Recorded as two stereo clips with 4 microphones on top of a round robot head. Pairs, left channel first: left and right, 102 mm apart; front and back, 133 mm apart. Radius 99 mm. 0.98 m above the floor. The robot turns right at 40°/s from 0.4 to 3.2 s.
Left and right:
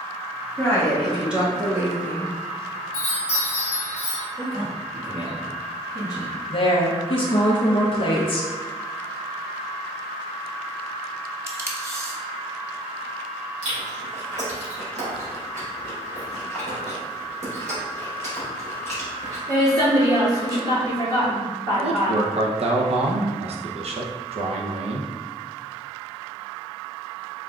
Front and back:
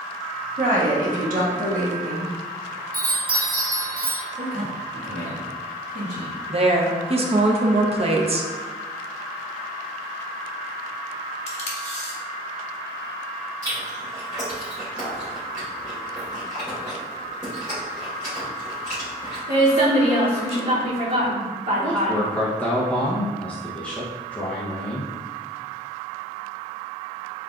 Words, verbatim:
Try it if you don't believe me. Okay. There, he's calling for more plates. There is somebody else who should not be forgotten by the by. Where art thou, Bond? asked the bishop, drawing rein.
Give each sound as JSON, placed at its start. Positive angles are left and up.
{"t": 0.6, "sound": "a woman speaking", "azimuth_deg": 160, "distance_m": 1.3}
{"t": 2.9, "sound": "a chime", "azimuth_deg": 120, "distance_m": 1.1}
{"t": 4.4, "sound": "a man speaking", "azimuth_deg": -155, "distance_m": 1.4}
{"t": 6.5, "sound": "a woman speaking", "azimuth_deg": 135, "distance_m": 0.8}
{"t": 11.5, "sound": "tape being pulled", "azimuth_deg": -30, "distance_m": 1.2}
{"t": 13.6, "sound": "chewing", "azimuth_deg": -110, "distance_m": 1.9}
{"t": 19.5, "sound": "a woman speaking", "azimuth_deg": -140, "distance_m": 1.3}
{"t": 21.8, "sound": "a man speaking", "azimuth_deg": -80, "distance_m": 0.6}